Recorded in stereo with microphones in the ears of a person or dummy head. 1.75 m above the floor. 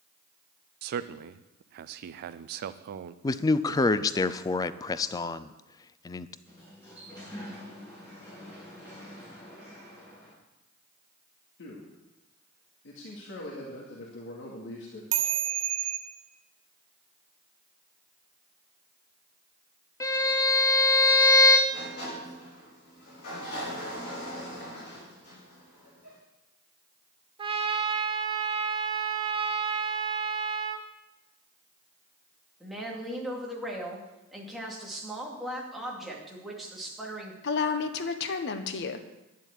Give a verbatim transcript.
Certainly, as he had himself owned. With new courage, therefore, I pressed on, and in Two. It seems fairly evident that if there were no beliefs that The man leaned over the rail and cast a small black object to which the sputtering... Allow me to return them to you.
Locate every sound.
0.8 s a man speaking: 50° right (ahead or behind), 0.5 m
3.2 s a man speaking: 20° left (ahead or behind), 0.5 m
6.5 s a sliding door: 20° left (ahead or behind), 7.5 m
11.6 s a man speaking: 75° left (ahead or behind), 2 m
15.1 s a chime: 40° right (ahead or behind), 0.9 m
20.0 s a violin: 15° left (ahead or behind), 0.8 m
21.7 s a sliding door: 55° left (ahead or behind), 6 m
27.4 s a trumpet: 25° right (ahead or behind), 0.8 m
32.6 s a woman speaking: centre (ahead or behind), 2.5 m
37.4 s a woman speaking: 70° left (ahead or behind), 1.2 m